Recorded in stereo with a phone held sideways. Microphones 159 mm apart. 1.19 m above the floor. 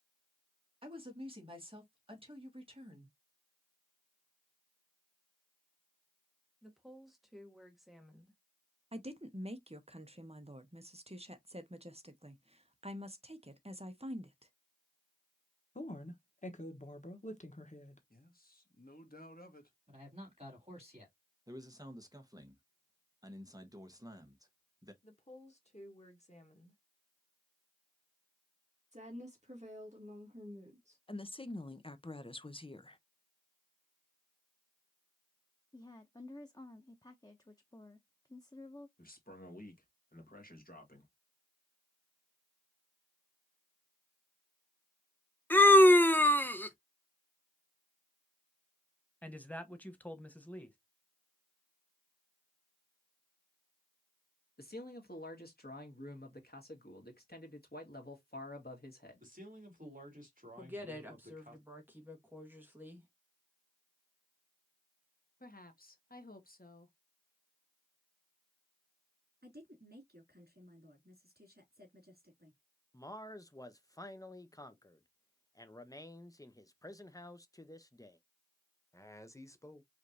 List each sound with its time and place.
0.8 s a woman speaking: 35° right (ahead or behind), 2 m
6.6 s a woman speaking: centre (ahead or behind), 1.4 m
8.9 s a woman speaking: 40° right (ahead or behind), 0.8 m
15.8 s a woman speaking: 50° left (ahead or behind), 1.2 m
18.1 s a man speaking: 65° left (ahead or behind), 1.5 m
19.9 s a man speaking: 40° right (ahead or behind), 3 m
21.5 s a man speaking: 25° right (ahead or behind), 1.1 m
25.0 s a woman speaking: 45° left (ahead or behind), 1.0 m
28.9 s a woman speaking: 45° right (ahead or behind), 1.8 m
31.1 s a woman speaking: 35° left (ahead or behind), 0.6 m
35.7 s a woman speaking: 25° left (ahead or behind), 0.5 m
39.0 s a man speaking: 65° left (ahead or behind), 1.6 m
45.5 s a scream: 10° left (ahead or behind), 0.7 m
49.2 s a man speaking: 10° left (ahead or behind), 1.0 m
54.6 s a man speaking: 75° left (ahead or behind), 1.7 m
59.2 s a man speaking: 55° right (ahead or behind), 2.5 m
60.6 s a woman speaking: 10° right (ahead or behind), 1.7 m
65.4 s a woman speaking: 65° left (ahead or behind), 1.1 m
69.4 s a woman speaking: 70° right (ahead or behind), 2.5 m
72.9 s a man speaking: 20° left (ahead or behind), 0.6 m
78.9 s a man speaking: 20° left (ahead or behind), 0.8 m